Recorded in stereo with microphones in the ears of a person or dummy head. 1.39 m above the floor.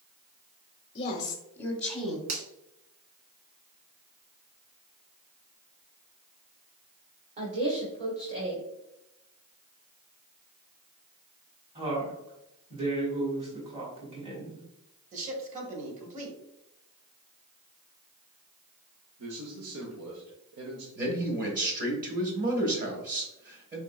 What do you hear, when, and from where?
0.9 s a woman speaking: 35° left (ahead or behind), 0.7 m; by 2.2 s 10° right (ahead or behind), 0.9 m
2.3 s a finger snap: 75° right (ahead or behind), 1.8 m
7.4 s a woman speaking: 35° right (ahead or behind), 1.6 m
11.8 s a woman speaking: 25° right (ahead or behind), 1.4 m
15.1 s a man speaking: 40° right (ahead or behind), 1.3 m
19.2 s a man speaking: 75° right (ahead or behind), 1.0 m
20.9 s a man speaking: 40° right (ahead or behind), 1.3 m